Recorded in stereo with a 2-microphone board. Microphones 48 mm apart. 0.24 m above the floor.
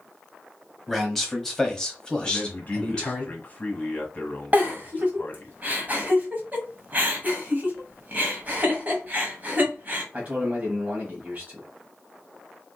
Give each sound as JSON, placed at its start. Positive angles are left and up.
{"t": 0.9, "sound": "a man speaking", "side_deg": 0, "distance_m": 1.0}
{"t": 2.2, "sound": "a man speaking", "side_deg": 35, "distance_m": 1.2}
{"t": 4.5, "sound": "a giggle", "side_deg": -35, "distance_m": 1.1}
{"t": 10.1, "sound": "a man speaking", "side_deg": -30, "distance_m": 1.1}